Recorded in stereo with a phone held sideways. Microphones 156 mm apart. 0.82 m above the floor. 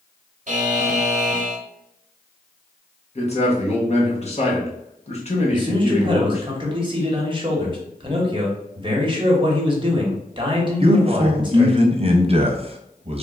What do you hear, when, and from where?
0.5 s a buzzer: 55° right (ahead or behind), 0.8 m
3.1 s a man speaking: 45° left (ahead or behind), 1.2 m
5.5 s a man speaking: 30° right (ahead or behind), 1.1 m
10.8 s a man speaking: 40° right (ahead or behind), 0.7 m